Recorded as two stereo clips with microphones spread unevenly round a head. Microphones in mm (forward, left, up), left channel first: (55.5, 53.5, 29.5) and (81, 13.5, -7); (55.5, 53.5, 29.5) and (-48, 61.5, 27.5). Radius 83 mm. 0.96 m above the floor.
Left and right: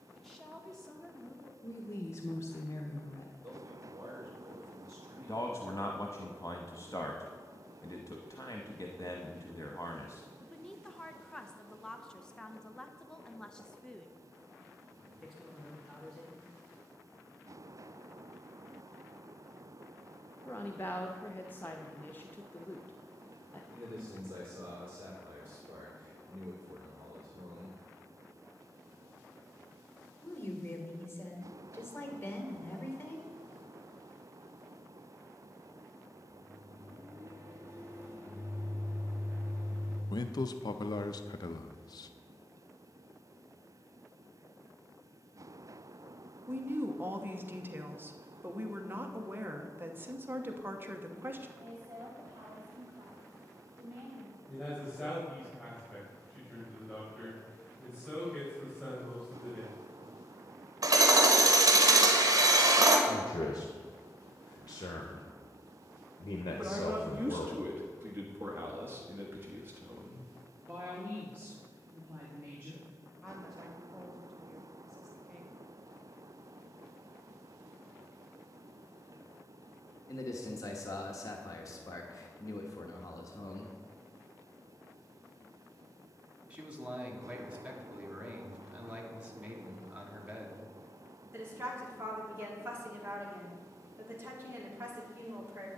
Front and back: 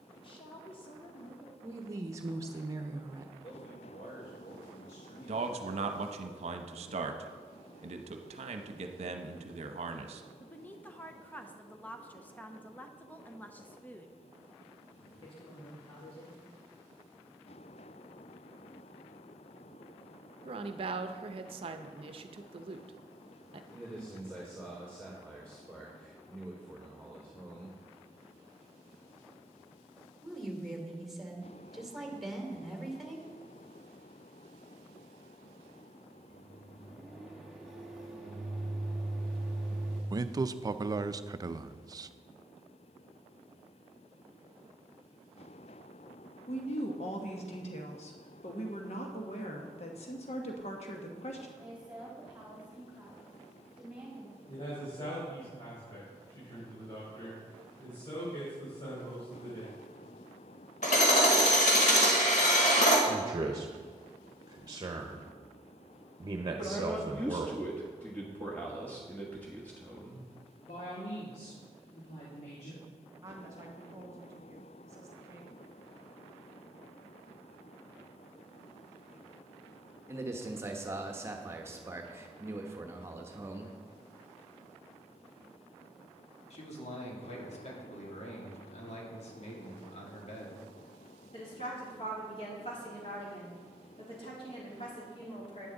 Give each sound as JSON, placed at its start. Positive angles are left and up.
{"t": 0.1, "sound": "a woman speaking", "azimuth_deg": 30, "distance_m": 2.0}
{"t": 1.6, "sound": "a woman speaking", "azimuth_deg": -165, "distance_m": 0.9}
{"t": 3.4, "sound": "a man speaking", "azimuth_deg": -45, "distance_m": 5.0}
{"t": 5.3, "sound": "a man speaking", "azimuth_deg": -165, "distance_m": 0.9}
{"t": 10.4, "sound": "a woman speaking", "azimuth_deg": -65, "distance_m": 0.8}
{"t": 14.9, "sound": "a man speaking", "azimuth_deg": 20, "distance_m": 2.0}
{"t": 20.4, "sound": "a woman speaking", "azimuth_deg": -150, "distance_m": 0.7}
{"t": 23.7, "sound": "a man speaking", "azimuth_deg": -80, "distance_m": 3.5}
{"t": 30.2, "sound": "a woman speaking", "azimuth_deg": 85, "distance_m": 2.5}
{"t": 36.3, "sound": "a microwave", "azimuth_deg": -100, "distance_m": 1.1}
{"t": 40.1, "sound": "a man speaking", "azimuth_deg": 130, "distance_m": 0.6}
{"t": 46.5, "sound": "a woman speaking", "azimuth_deg": -40, "distance_m": 1.1}
{"t": 51.6, "sound": "a woman speaking", "azimuth_deg": -105, "distance_m": 2.0}
{"t": 54.5, "sound": "a man speaking", "azimuth_deg": 40, "distance_m": 5.0}
{"t": 60.8, "sound": "hammering", "azimuth_deg": -50, "distance_m": 1.4}
{"t": 63.1, "sound": "a man speaking", "azimuth_deg": 130, "distance_m": 1.0}
{"t": 66.6, "sound": "a man speaking", "azimuth_deg": -85, "distance_m": 1.4}
{"t": 70.6, "sound": "a woman speaking", "azimuth_deg": -30, "distance_m": 2.0}
{"t": 73.2, "sound": "a woman speaking", "azimuth_deg": -120, "distance_m": 1.3}
{"t": 80.1, "sound": "a man speaking", "azimuth_deg": 110, "distance_m": 1.0}
{"t": 86.5, "sound": "a man speaking", "azimuth_deg": -10, "distance_m": 2.5}
{"t": 91.3, "sound": "a woman speaking", "azimuth_deg": -50, "distance_m": 2.5}